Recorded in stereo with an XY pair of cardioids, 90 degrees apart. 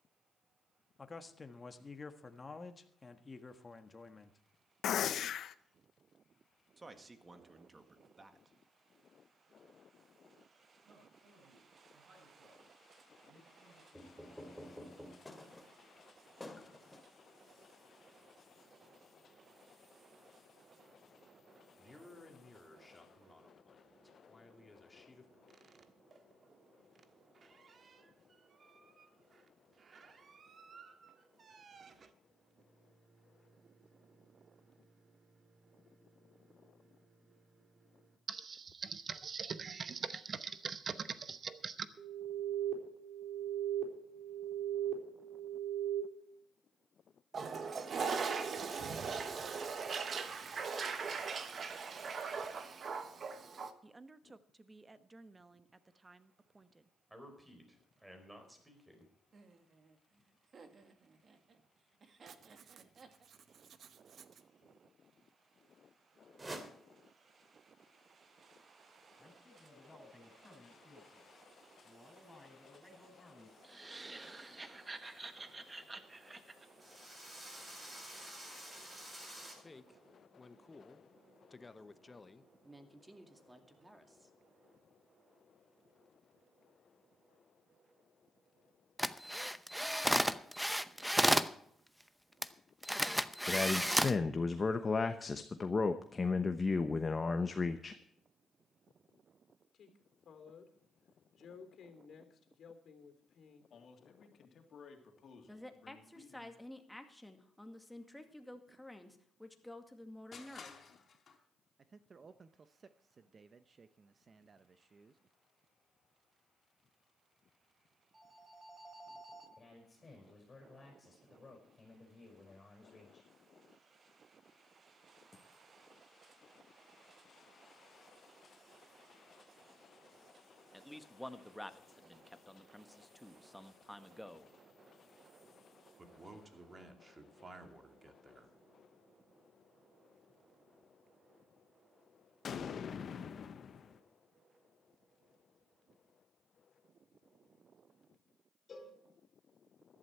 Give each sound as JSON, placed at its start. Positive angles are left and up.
{"t": 1.0, "sound": "a man speaking", "azimuth_deg": 25, "distance_m": 1.4}
{"t": 4.8, "sound": "a gunshot", "azimuth_deg": 70, "distance_m": 0.6}
{"t": 6.8, "sound": "a man speaking", "azimuth_deg": -30, "distance_m": 1.8}
{"t": 10.8, "sound": "a man speaking", "azimuth_deg": -55, "distance_m": 7.0}
{"t": 13.9, "sound": "knocking", "azimuth_deg": -5, "distance_m": 2.5}
{"t": 15.2, "sound": "a thud", "azimuth_deg": 10, "distance_m": 2.0}
{"t": 21.8, "sound": "a man speaking", "azimuth_deg": 20, "distance_m": 3.5}
{"t": 25.5, "sound": "a squeak", "azimuth_deg": -55, "distance_m": 1.3}
{"t": 32.2, "sound": "a microwave", "azimuth_deg": -50, "distance_m": 3.0}
{"t": 38.3, "sound": "typing on a keyboard", "azimuth_deg": -50, "distance_m": 0.8}
{"t": 42.0, "sound": "an alarm", "azimuth_deg": -50, "distance_m": 4.0}
{"t": 47.3, "sound": "a toilet flushing", "azimuth_deg": -55, "distance_m": 1.2}
{"t": 53.8, "sound": "a woman speaking", "azimuth_deg": -25, "distance_m": 1.1}
{"t": 57.1, "sound": "a man speaking", "azimuth_deg": -15, "distance_m": 4.5}
{"t": 59.3, "sound": "laughter", "azimuth_deg": -50, "distance_m": 2.0}
{"t": 62.2, "sound": "writing", "azimuth_deg": -65, "distance_m": 0.9}
{"t": 66.4, "sound": "a whoosh", "azimuth_deg": -25, "distance_m": 2.5}
{"t": 69.2, "sound": "a man speaking", "azimuth_deg": 20, "distance_m": 7.5}
{"t": 73.6, "sound": "laughter", "azimuth_deg": -30, "distance_m": 1.6}
{"t": 76.8, "sound": "a drill", "azimuth_deg": -30, "distance_m": 8.0}
{"t": 79.6, "sound": "a man speaking", "azimuth_deg": 20, "distance_m": 0.9}
{"t": 82.6, "sound": "a woman speaking", "azimuth_deg": -15, "distance_m": 2.0}
{"t": 89.0, "sound": "a drill", "azimuth_deg": -5, "distance_m": 0.7}
{"t": 93.5, "sound": "a man speaking", "azimuth_deg": 30, "distance_m": 1.0}
{"t": 99.7, "sound": "a woman speaking", "azimuth_deg": 60, "distance_m": 3.0}
{"t": 103.7, "sound": "a man speaking", "azimuth_deg": 55, "distance_m": 3.0}
{"t": 105.5, "sound": "a woman speaking", "azimuth_deg": 5, "distance_m": 2.0}
{"t": 110.3, "sound": "crushing", "azimuth_deg": 45, "distance_m": 3.5}
{"t": 111.8, "sound": "a man speaking", "azimuth_deg": -45, "distance_m": 0.7}
{"t": 118.1, "sound": "a phone ringing", "azimuth_deg": -30, "distance_m": 3.5}
{"t": 119.6, "sound": "a man speaking", "azimuth_deg": 30, "distance_m": 5.0}
{"t": 125.3, "sound": "a dropped coin", "azimuth_deg": 10, "distance_m": 3.5}
{"t": 130.7, "sound": "a man speaking", "azimuth_deg": 0, "distance_m": 1.2}
{"t": 136.0, "sound": "a man speaking", "azimuth_deg": -35, "distance_m": 2.5}
{"t": 142.4, "sound": "an explosion", "azimuth_deg": 55, "distance_m": 0.9}
{"t": 148.7, "sound": "a cowbell", "azimuth_deg": 40, "distance_m": 4.0}